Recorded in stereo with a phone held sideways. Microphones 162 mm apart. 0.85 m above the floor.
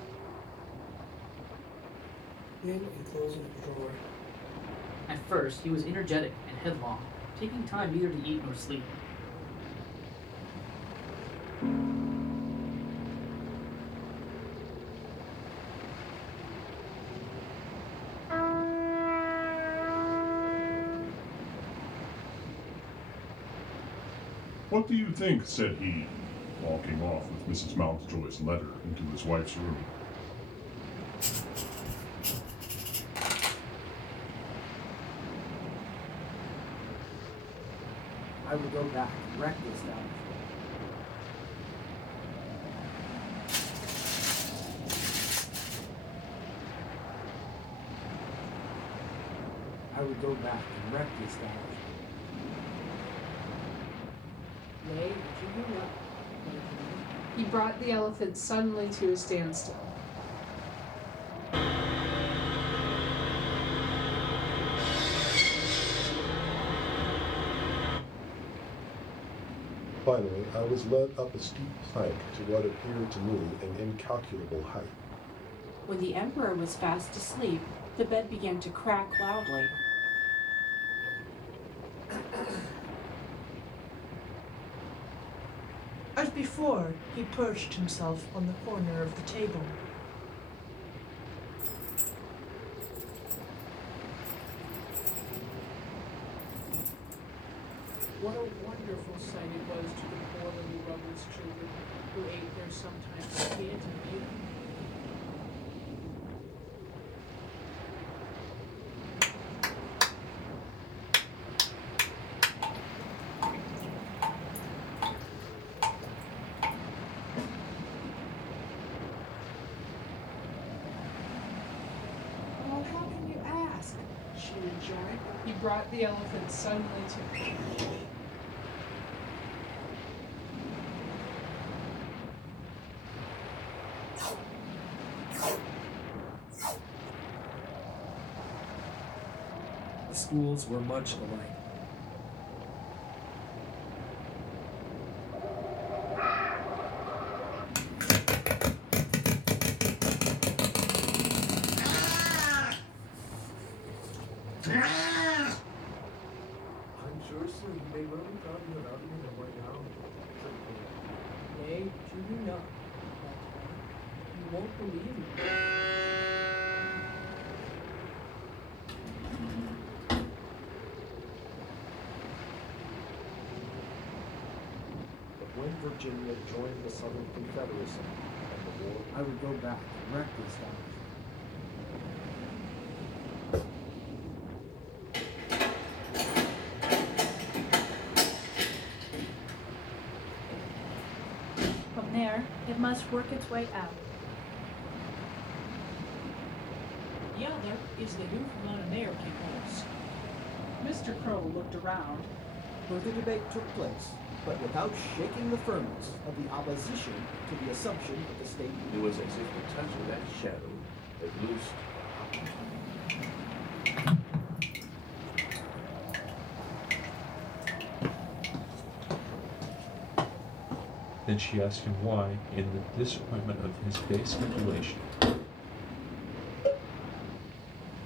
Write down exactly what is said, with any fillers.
In and closing the drawer. At first, he was energetic and headlong, taking time neither to eat nor sleep. What do you think, said he, walking off with Missus Mountjoy's letter into his wife's room. I would go back and wreck the establishment. I would go back and wreck the establishment. Nay, did you hear that? He brought the elephant suddenly to a standstill. Finally, I was led up a steep plank to what appeared to me an incalculable height. When the Emperor was fast asleep, the bed began to crack loudly. As before, he perched himself on the corner of the table. What a wonderful sight it was to the poor little Ruggles children, who ate their sometimes scanty meal. Well, how can you ask? She rejoined. He brought the elephant suddenly to me. The schools were much alike. I'm sure so. You may well be talking about me right now. Nay, do you not? You won't believe me. When Virginia joined the Southern Confederacy and the war, I would go back and wreck the establishment. From there, it must work its way out. The other is the Newfoundland-American horse. Mister Crow looked around. Further debate took place, but without shaking the firmness of the opposition to the assumption of the state. It was as if the touch of that shadow had loosed. Then she asked him why, in the disappointment of his base speculation,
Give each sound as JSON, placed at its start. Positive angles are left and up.
{"t": 2.6, "sound": "a drawer", "side_deg": 75, "distance_m": 0.6}
{"t": 5.1, "sound": "a man speaking", "side_deg": 0, "distance_m": 1.2}
{"t": 11.6, "sound": "a piano", "side_deg": 35, "distance_m": 0.9}
{"t": 18.3, "sound": "a trumpet", "side_deg": -10, "distance_m": 1.0}
{"t": 24.7, "sound": "a man speaking", "side_deg": 15, "distance_m": 0.8}
{"t": 31.2, "sound": "writing", "side_deg": 5, "distance_m": 1.1}
{"t": 33.1, "sound": "a pop", "side_deg": 65, "distance_m": 0.8}
{"t": 38.5, "sound": "a man speaking", "side_deg": 10, "distance_m": 0.9}
{"t": 43.5, "sound": "crumpling", "side_deg": 25, "distance_m": 1.6}
{"t": 49.9, "sound": "a man speaking", "side_deg": 65, "distance_m": 1.4}
{"t": 54.8, "sound": "a woman speaking", "side_deg": 15, "distance_m": 1.3}
{"t": 57.4, "sound": "a woman speaking", "side_deg": 20, "distance_m": 1.3}
{"t": 61.5, "sound": "sawing", "side_deg": 5, "distance_m": 1.3}
{"t": 70.1, "sound": "a man speaking", "side_deg": -5, "distance_m": 0.7}
{"t": 75.9, "sound": "a woman speaking", "side_deg": 35, "distance_m": 1.7}
{"t": 79.1, "sound": "a flute", "side_deg": 35, "distance_m": 0.6}
{"t": 82.1, "sound": "throat clearing", "side_deg": 70, "distance_m": 1.2}
{"t": 86.2, "sound": "a woman speaking", "side_deg": -5, "distance_m": 1.2}
{"t": 91.6, "sound": "keys jangling", "side_deg": 45, "distance_m": 1.2}
{"t": 98.2, "sound": "a woman speaking", "side_deg": -15, "distance_m": 0.7}
{"t": 103.2, "sound": "cutlery clinking", "side_deg": -5, "distance_m": 0.7}
{"t": 109.2, "sound": "a clap", "side_deg": -25, "distance_m": 1.2}
{"t": 112.6, "sound": "dripping", "side_deg": -35, "distance_m": 0.8}
{"t": 117.4, "sound": "a snare drum", "side_deg": 50, "distance_m": 0.7}
{"t": 122.6, "sound": "a woman speaking", "side_deg": 45, "distance_m": 1.2}
{"t": 125.5, "sound": "a woman speaking", "side_deg": 45, "distance_m": 1.4}
{"t": 127.3, "sound": "a drawer", "side_deg": -45, "distance_m": 0.8}
{"t": 134.2, "sound": "tape being pulled", "side_deg": -50, "distance_m": 0.6}
{"t": 140.1, "sound": "a man speaking", "side_deg": 15, "distance_m": 0.6}
{"t": 145.3, "sound": "a bird", "side_deg": -15, "distance_m": 0.7}
{"t": 147.8, "sound": "a zipper", "side_deg": 25, "distance_m": 0.6}
{"t": 151.8, "sound": "a cat meowing", "side_deg": 60, "distance_m": 1.3}
{"t": 157.0, "sound": "a man speaking", "side_deg": -25, "distance_m": 1.3}
{"t": 161.5, "sound": "a woman speaking", "side_deg": 15, "distance_m": 1.5}
{"t": 165.4, "sound": "a violin", "side_deg": 70, "distance_m": 0.9}
{"t": 168.9, "sound": "a drawer", "side_deg": 20, "distance_m": 1.3}
{"t": 175.4, "sound": "a man speaking", "side_deg": 35, "distance_m": 0.6}
{"t": 179.1, "sound": "a man speaking", "side_deg": 25, "distance_m": 0.5}
{"t": 183.5, "sound": "a hiss", "side_deg": 30, "distance_m": 1.6}
{"t": 185.1, "sound": "a door slam", "side_deg": 65, "distance_m": 1.1}
{"t": 192.0, "sound": "a woman speaking", "side_deg": -10, "distance_m": 0.6}
{"t": 197.3, "sound": "a woman speaking", "side_deg": 40, "distance_m": 1.3}
{"t": 200.8, "sound": "a woman speaking", "side_deg": 55, "distance_m": 1.5}
{"t": 202.9, "sound": "a man speaking", "side_deg": -10, "distance_m": 0.7}
{"t": 208.9, "sound": "a man speaking", "side_deg": 25, "distance_m": 0.8}
{"t": 212.3, "sound": "dripping", "side_deg": 10, "distance_m": 0.8}
{"t": 218.0, "sound": "footsteps", "side_deg": -15, "distance_m": 0.8}
{"t": 221.3, "sound": "a man speaking", "side_deg": -5, "distance_m": 0.7}
{"t": 223.9, "sound": "a drawer", "side_deg": -30, "distance_m": 0.5}
{"t": 226.7, "sound": "a cowbell", "side_deg": 65, "distance_m": 1.0}